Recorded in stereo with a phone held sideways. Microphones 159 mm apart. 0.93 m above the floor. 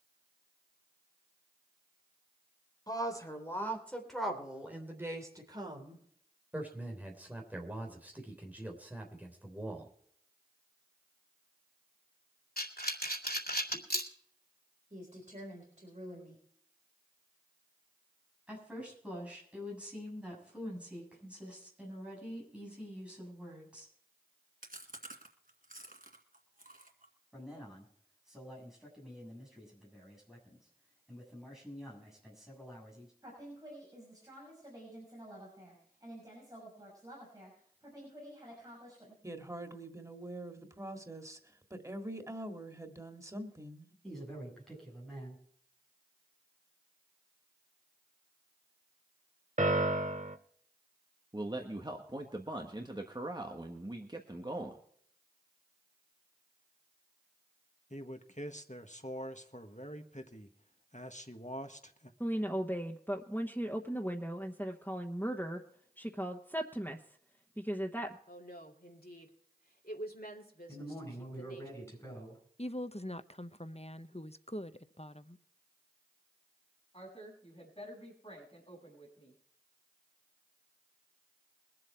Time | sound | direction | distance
2.9 | a woman speaking | 25° left (ahead or behind) | 3.5 m
6.5 | a man speaking | 10° right (ahead or behind) | 3.5 m
12.6 | breathing | 70° left (ahead or behind) | 2.5 m
14.9 | a woman speaking | 45° right (ahead or behind) | 4.5 m
18.5 | a woman speaking | 10° right (ahead or behind) | 8 m
24.6 | chewing | 60° right (ahead or behind) | 2 m
27.3 | a man speaking | 5° right (ahead or behind) | 7.5 m
33.2 | a woman speaking | 25° right (ahead or behind) | 6 m
39.2 | a woman speaking | 20° right (ahead or behind) | 1.6 m
44.0 | a man speaking | centre (ahead or behind) | 7 m
49.6 | a piano | 50° right (ahead or behind) | 0.9 m
51.3 | a man speaking | 25° right (ahead or behind) | 1.4 m
57.9 | a man speaking | 50° left (ahead or behind) | 1.4 m
62.2 | a woman speaking | 15° left (ahead or behind) | 1.1 m
68.3 | a woman speaking | 75° left (ahead or behind) | 2.5 m
70.7 | a man speaking | 15° left (ahead or behind) | 9.5 m
72.6 | a woman speaking | 40° left (ahead or behind) | 0.7 m
76.9 | a woman speaking | 30° left (ahead or behind) | 5.5 m